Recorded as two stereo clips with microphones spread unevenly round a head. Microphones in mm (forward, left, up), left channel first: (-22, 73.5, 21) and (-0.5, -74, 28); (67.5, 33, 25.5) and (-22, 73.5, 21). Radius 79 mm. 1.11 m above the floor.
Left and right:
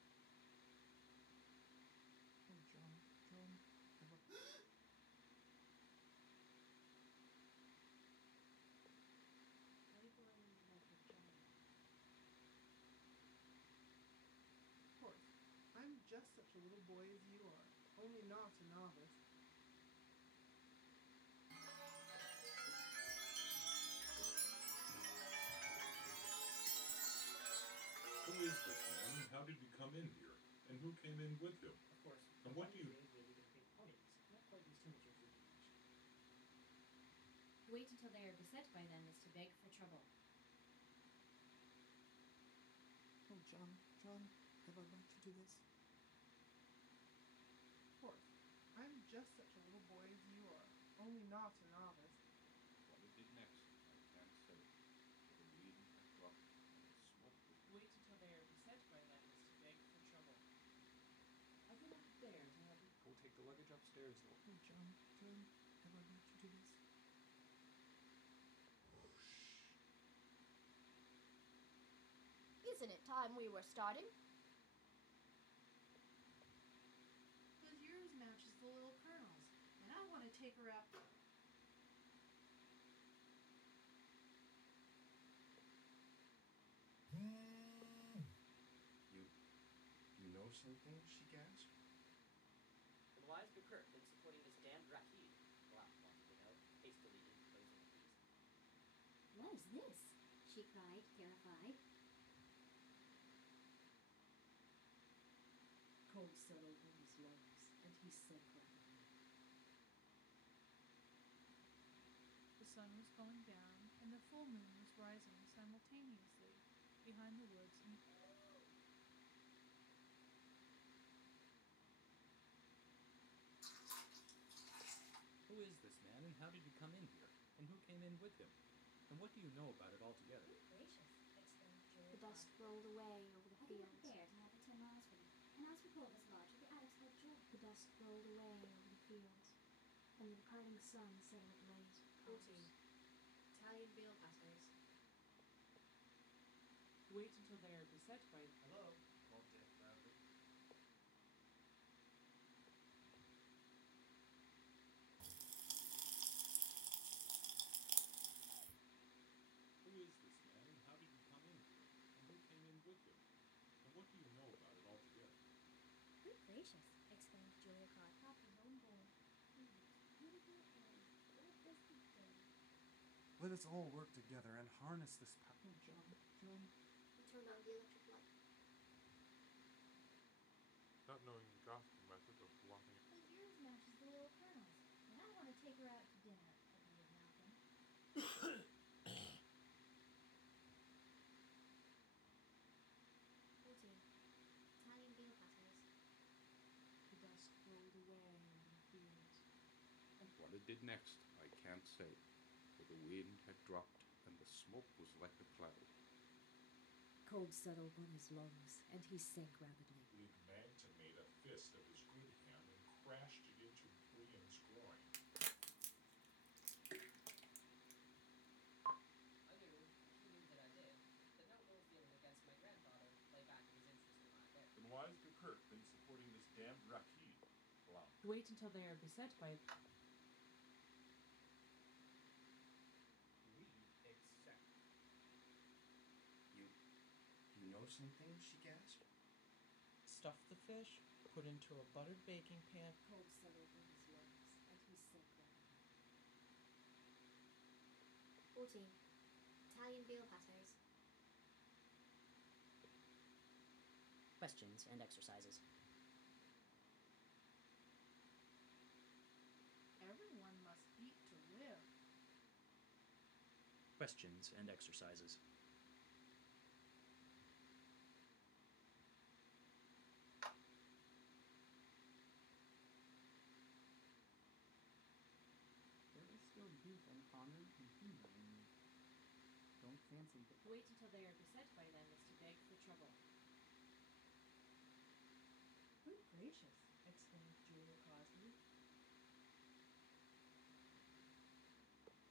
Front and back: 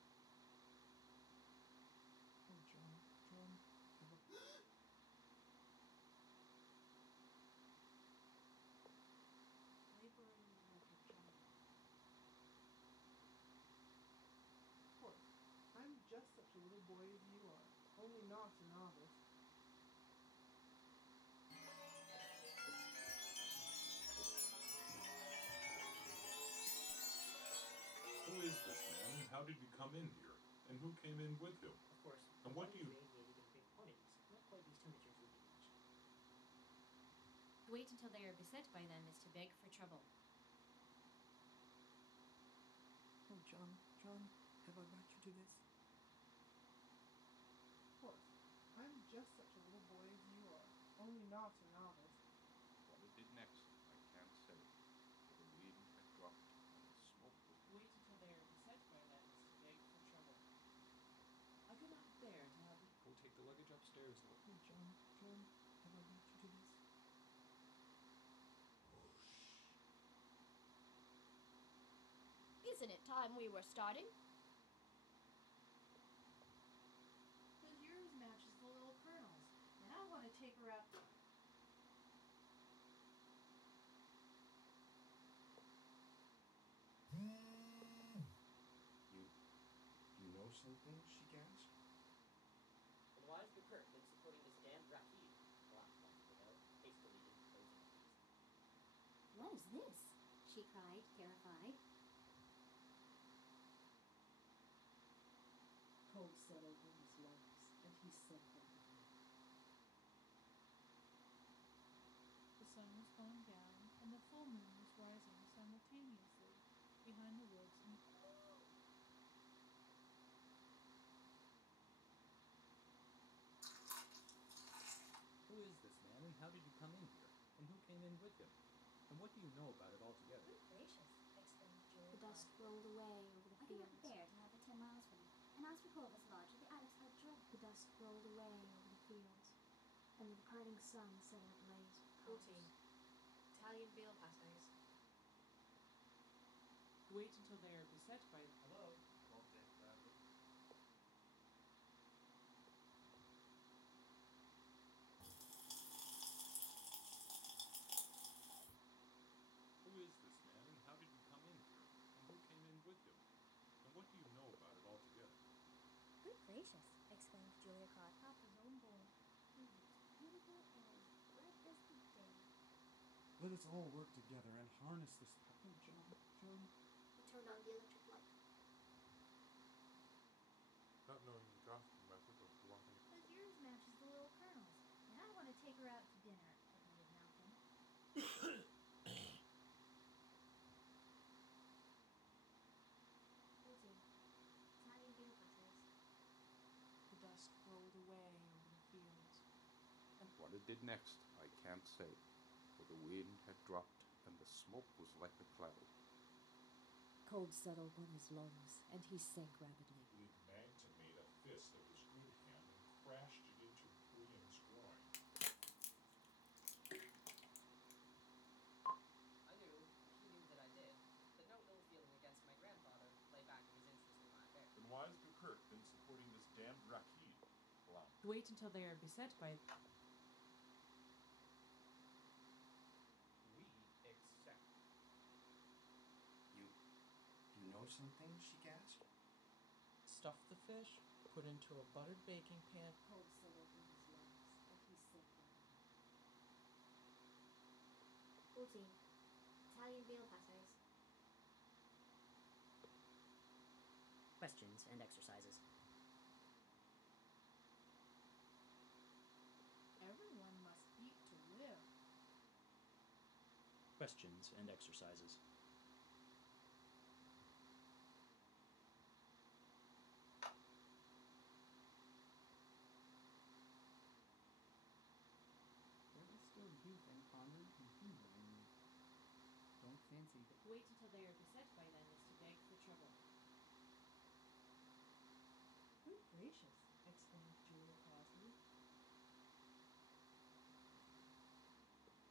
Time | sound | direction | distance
2.5 | a man speaking | 10° right | 0.8 m
4.3 | a gasp | 75° right | 1.6 m
9.9 | a woman speaking | 50° left | 2.5 m
15.0 | a woman speaking | 110° right | 0.8 m
21.5 | a chime | 70° right | 1.7 m
28.3 | a man speaking | 80° left | 2.5 m
31.9 | a man speaking | 75° left | 3 m
37.7 | a woman speaking | 65° left | 1.5 m
43.3 | a man speaking | 115° left | 0.6 m
48.0 | a woman speaking | 70° right | 1.3 m
52.9 | a man speaking | 55° left | 1.1 m
57.7 | a woman speaking | 70° right | 2 m
61.7 | a woman speaking | 70° left | 1.6 m
63.0 | a man speaking | 15° right | 1.1 m
64.5 | a man speaking | 65° right | 1.0 m
68.8 | a whoosh | 85° right | 2 m
72.6 | a woman speaking | 20° right | 0.5 m
77.6 | a woman speaking | 110° right | 2.5 m
80.9 | a microwave | 15° left | 1.1 m
87.1 | a phone buzzing | 20° left | 1.4 m
89.1 | a man speaking | 65° right | 1.9 m
93.2 | a man speaking | 75° right | 2 m
99.3 | a woman speaking | 85° left | 2.5 m
106.1 | a woman speaking | 75° right | 1.3 m
112.6 | a woman speaking | 65° right | 0.6 m
118.1 | a bird | 55° left | 3 m
123.6 | chewing | 90° left | 3 m
125.5 | a man speaking | 85° right | 0.6 m
130.4 | a woman speaking | 75° left | 2.5 m
132.1 | a woman speaking | 15° left | 1.2 m
133.6 | a woman speaking | 55° left | 3 m
137.5 | a woman speaking | 90° left | 2.5 m
142.3 | a woman speaking | 75° left | 2.5 m
147.1 | a woman speaking | 25° left | 1.2 m
148.6 | a man speaking | 105° right | 2.5 m
155.2 | a pop | 110° right | 0.8 m
159.8 | a man speaking | 75° left | 1.0 m
166.2 | a woman speaking | 90° left | 0.5 m
168.2 | a woman speaking | 70° left | 0.8 m
173.4 | a man speaking | 155° right | 0.8 m
175.6 | a man speaking | 30° right | 1.0 m
177.2 | a woman speaking | 65° left | 2.5 m
181.1 | a man speaking | 175° left | 0.6 m
183.1 | a woman speaking | 45° left | 1.0 m
188.2 | a cough | 150° left | 0.7 m
193.6 | a woman speaking | 120° right | 1.8 m
197.1 | a woman speaking | 65° left | 1.0 m
200.4 | a man speaking | 105° left | 0.7 m
207.3 | a woman speaking | 115° left | 0.5 m
210.1 | a man speaking | 95° right | 2.5 m
215.1 | a crack | 35° right | 0.8 m
219.5 | a man speaking | 55° left | 2.5 m
224.8 | a man speaking | 25° left | 1.4 m
228.2 | a woman speaking | 30° left | 0.8 m
229.7 | a clap | 65° right | 1.4 m
233.4 | a man speaking | 75° left | 2.5 m
236.5 | a man speaking | 90° left | 2.5 m
240.1 | a woman speaking | 135° left | 0.7 m
243.0 | a woman speaking | 110° right | 2 m
248.6 | a woman speaking | 100° right | 1.6 m
254.4 | a man speaking | 65° right | 0.5 m
260.0 | a woman speaking | 15° left | 1.1 m
264.0 | a man speaking | 55° right | 0.5 m
270.4 | a clap | 50° right | 1.1 m
276.1 | a man speaking | 10° right | 0.8 m
280.6 | a woman speaking | 50° right | 1.2 m
286.1 | a woman speaking | 55° right | 1.2 m